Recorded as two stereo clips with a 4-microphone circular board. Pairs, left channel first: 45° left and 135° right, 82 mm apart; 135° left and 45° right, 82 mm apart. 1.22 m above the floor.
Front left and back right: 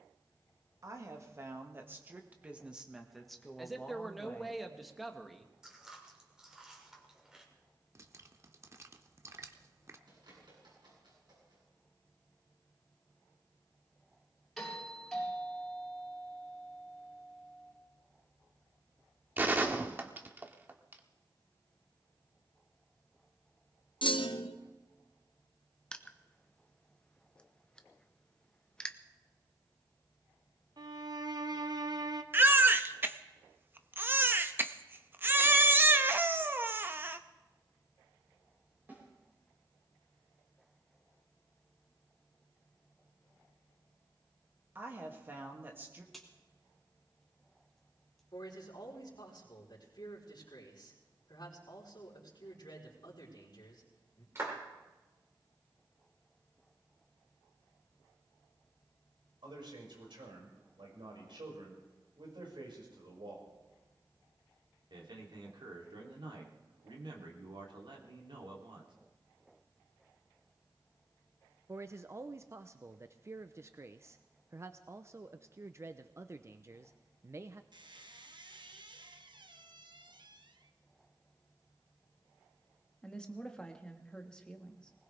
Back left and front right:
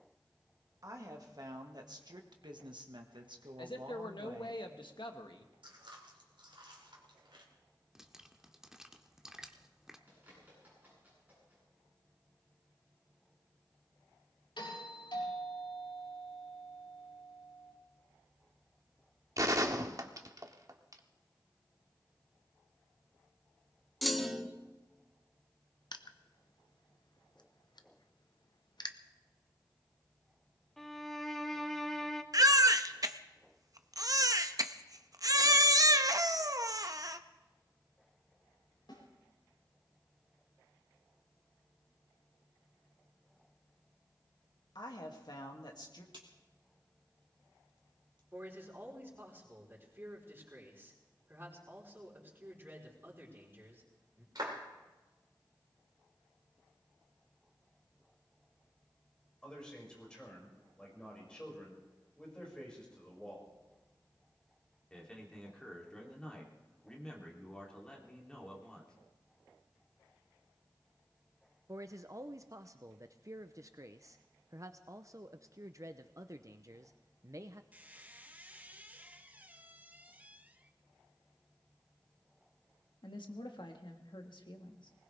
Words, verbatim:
I have found that strict business methods go a long way. As if there were no way of discovery. I have found that strict... For it is always possible that fear of disgrace, perhaps also obscure dread of other dangers... Other saints return, like naughty children, with their faces to the wall. If anything occurs during the night, remember you are to let me know at once. For it is always possible that fear of disgrace, perhaps also obscure dread of other dangers, may have... And this mortified him and hurt his feelings.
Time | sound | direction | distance
0.8 | a woman speaking | 90° right | 2 m
3.6 | a man speaking | 135° left | 1.6 m
5.6 | chewing | 55° right | 2.5 m
8.0 | dripping | 125° right | 0.9 m
10.1 | a bird | 115° right | 10 m
14.6 | a doorbell | 135° left | 5.5 m
19.4 | a gunshot | 75° right | 1.1 m
24.0 | a clunk | 45° left | 0.9 m
25.9 | crushing | 125° left | 0.8 m
30.8 | a violin | 140° right | 0.8 m
32.3 | a baby crying | 75° right | 0.7 m
38.9 | a snare drum | 155° left | 5.5 m
44.8 | a woman speaking | 160° left | 2 m
46.1 | a crack | 45° right | 2.5 m
48.3 | a man speaking | 20° left | 4 m
54.4 | a clap | 80° right | 4 m
59.4 | a man speaking | 145° right | 6 m
64.9 | a man speaking | 145° right | 3 m
71.7 | a man speaking | 85° right | 0.6 m
77.7 | a squeak | 115° right | 0.9 m
83.0 | a woman speaking | 125° left | 1.6 m